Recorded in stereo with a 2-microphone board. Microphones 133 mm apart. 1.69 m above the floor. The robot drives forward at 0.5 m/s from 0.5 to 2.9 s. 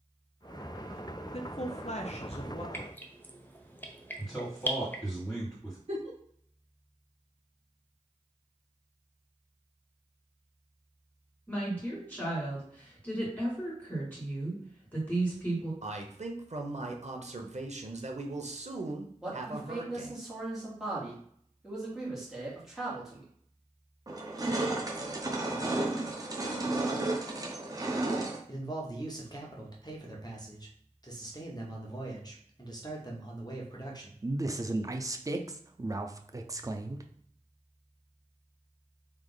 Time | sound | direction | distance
1.3 | a man speaking | 45° left (ahead or behind) | 0.5 m
2.7 | dripping | 15° left (ahead or behind) | 0.6 m
4.2 | a man speaking | 20° left (ahead or behind) | 2.0 m
5.9 | a giggle | 55° right (ahead or behind) | 1.0 m
11.5 | a woman speaking | 10° left (ahead or behind) | 2.5 m
15.8 | a man speaking | 55° right (ahead or behind) | 0.7 m
19.2 | a man speaking | 5° right (ahead or behind) | 1.9 m
24.1 | crushing | 25° right (ahead or behind) | 0.8 m
28.5 | a man speaking | 30° left (ahead or behind) | 1.1 m
34.2 | a man speaking | 25° right (ahead or behind) | 0.5 m